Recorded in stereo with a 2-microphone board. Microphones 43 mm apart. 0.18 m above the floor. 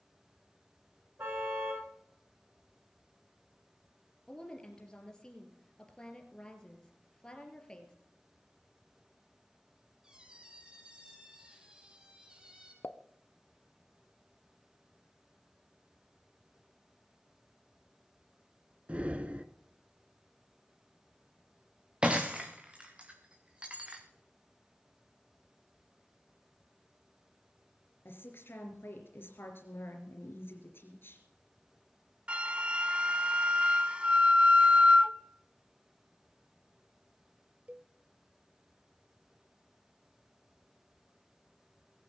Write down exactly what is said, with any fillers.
A woman enters on the scene. A planet rises. Flat on your face. A six-strand plait is hard to learn and easy to teach.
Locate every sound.
1.2 s a car horn: 55° right (ahead or behind), 7 m
4.3 s a woman speaking: 20° left (ahead or behind), 3 m
10.0 s a squeak: 15° right (ahead or behind), 4.5 m
12.8 s a pop: 35° left (ahead or behind), 0.5 m
18.9 s breathing: 30° right (ahead or behind), 1.0 m
22.0 s breaking glass: 20° right (ahead or behind), 3 m
28.1 s a woman speaking: 60° left (ahead or behind), 3.5 m
32.3 s a flute: 30° right (ahead or behind), 0.6 m
37.7 s a cowbell: 35° right (ahead or behind), 0.8 m